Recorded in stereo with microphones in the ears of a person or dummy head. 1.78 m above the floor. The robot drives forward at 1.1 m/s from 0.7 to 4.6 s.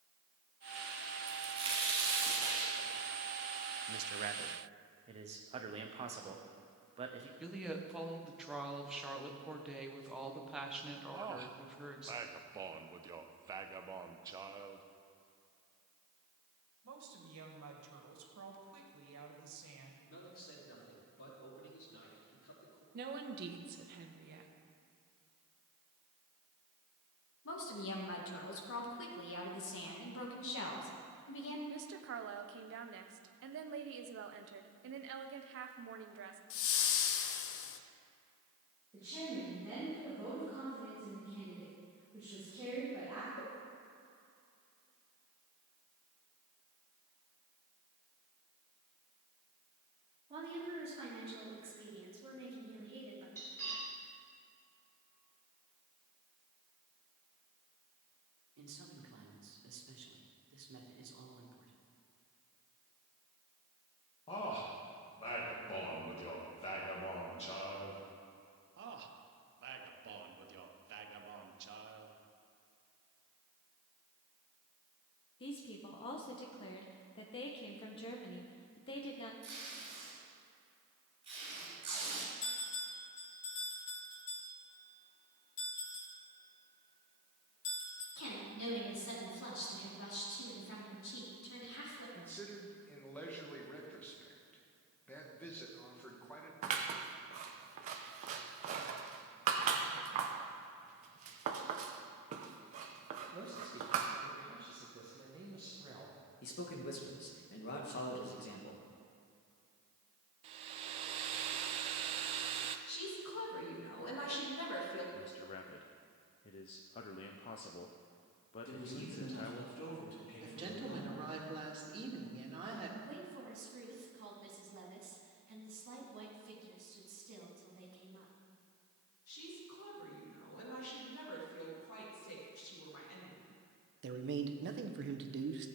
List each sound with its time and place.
1.3 s a crack: 30° right (ahead or behind), 1.5 m; by 3.1 s 15° right (ahead or behind), 3 m
3.9 s a man speaking: 75° right (ahead or behind), 0.5 m; by 7.3 s 30° right (ahead or behind), 1.0 m
7.4 s a woman speaking: centre (ahead or behind), 1.2 m
11.1 s a man speaking: 20° right (ahead or behind), 0.8 m
16.8 s a woman speaking: 80° right, 1.9 m
20.1 s a man speaking: 75° left (ahead or behind), 4.5 m
22.9 s a woman speaking: 50° right (ahead or behind), 1.4 m
27.4 s a woman speaking: 75° left (ahead or behind), 1.9 m
31.7 s a woman speaking: 55° right (ahead or behind), 0.9 m
36.5 s a whoosh: 70° left (ahead or behind), 0.7 m
38.9 s a woman speaking: 15° right (ahead or behind), 4 m
43.4 s a pop: 70° left (ahead or behind), 2.5 m
50.3 s a woman speaking: 25° right (ahead or behind), 3.5 m
53.4 s cutlery clinking: 15° left (ahead or behind), 3.5 m
58.6 s a man speaking: 65° right (ahead or behind), 2.0 m
64.3 s a man speaking: 30° left (ahead or behind), 2.5 m
68.8 s a man speaking: 65° right (ahead or behind), 1.5 m
75.4 s a woman speaking: 25° left (ahead or behind), 1.0 m
79.4 s tape being pulled: 25° right (ahead or behind), 4 m
82.4 s a bell: 65° left (ahead or behind), 4 m
88.2 s a woman speaking: 70° left (ahead or behind), 4 m
92.2 s a man speaking: 10° left (ahead or behind), 1.7 m
96.6 s scissors: 35° right (ahead or behind), 0.9 m
103.3 s a man speaking: 20° right (ahead or behind), 1.6 m
106.4 s a man speaking: 50° left (ahead or behind), 1.6 m
110.4 s a hair dryer: 30° right (ahead or behind), 0.6 m
112.9 s a woman speaking: 75° left (ahead or behind), 3 m
115.1 s a man speaking: 25° left (ahead or behind), 0.5 m
118.7 s a man speaking: 85° left, 4 m
120.4 s a woman speaking: 30° right (ahead or behind), 2.5 m
123.1 s a woman speaking: 55° right (ahead or behind), 3 m
129.3 s a woman speaking: 75° left (ahead or behind), 3.5 m
134.0 s a man speaking: 60° right (ahead or behind), 1.1 m